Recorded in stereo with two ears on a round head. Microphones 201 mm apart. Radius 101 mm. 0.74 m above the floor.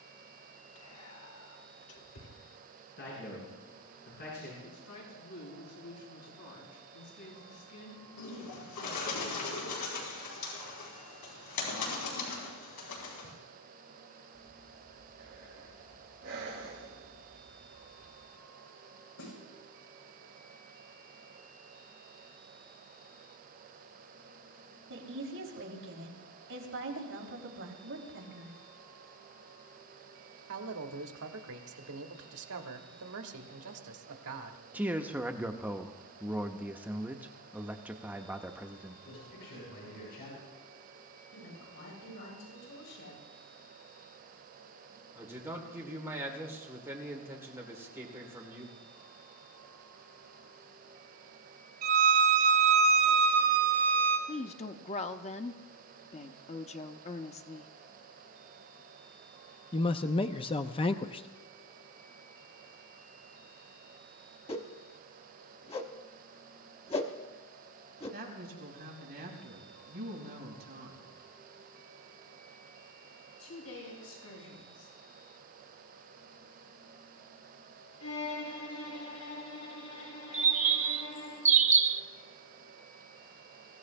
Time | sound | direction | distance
0.8 | whispering | 70° left (ahead or behind) | 3 m
3.0 | a man speaking | 45° left (ahead or behind) | 8.5 m
4.6 | a woman speaking | 75° left (ahead or behind) | 6.5 m
8.2 | a bird | 85° left | 4.5 m
14.3 | breathing | 50° right (ahead or behind) | 4 m
19.2 | a snare drum | 80° left | 7.5 m
24.9 | a woman speaking | 55° right (ahead or behind) | 3.5 m
30.5 | a man speaking | 65° right (ahead or behind) | 1.5 m
34.7 | a man speaking | 5° right (ahead or behind) | 0.9 m
39.0 | a man speaking | 80° left | 6 m
41.3 | a woman speaking | 85° left | 8.5 m
45.1 | a man speaking | 10° right (ahead or behind) | 3 m
51.8 | a violin | 65° right (ahead or behind) | 2.5 m
54.3 | a woman speaking | 30° left (ahead or behind) | 0.7 m
59.7 | a man speaking | 25° left (ahead or behind) | 0.6 m
64.5 | a whoosh | 25° left (ahead or behind) | 1.1 m
68.1 | a woman speaking | 40° right (ahead or behind) | 4 m
73.4 | a woman speaking | 70° left (ahead or behind) | 8 m
78.0 | a violin | 70° left (ahead or behind) | 10 m
80.3 | a bird | 30° right (ahead or behind) | 0.6 m